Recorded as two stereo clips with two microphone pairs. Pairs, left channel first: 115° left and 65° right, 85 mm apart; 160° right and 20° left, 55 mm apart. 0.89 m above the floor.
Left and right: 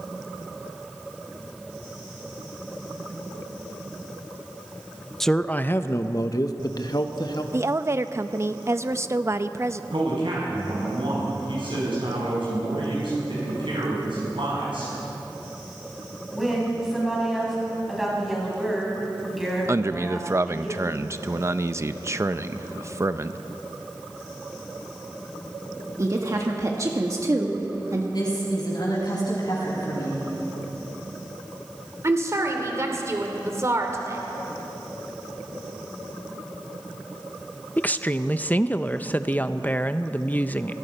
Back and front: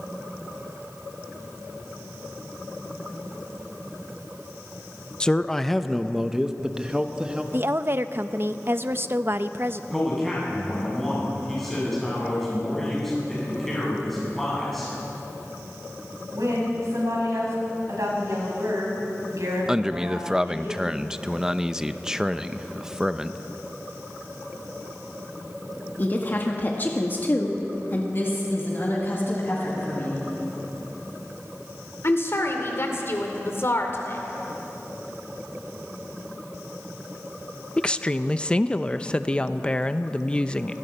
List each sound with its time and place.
5.2 s a man speaking: 170° right, 0.7 m; by 7.4 s 90° left, 1.5 m
7.5 s a woman speaking: 15° right, 0.7 m
9.9 s a man speaking: 75° right, 7 m
16.3 s a woman speaking: 20° left, 7.5 m
19.7 s a man speaking: 55° right, 0.7 m
26.0 s a woman speaking: 110° right, 1.8 m
28.1 s a woman speaking: 150° left, 6.5 m
32.0 s a woman speaking: 120° right, 2.5 m
37.8 s a woman speaking: 155° left, 0.5 m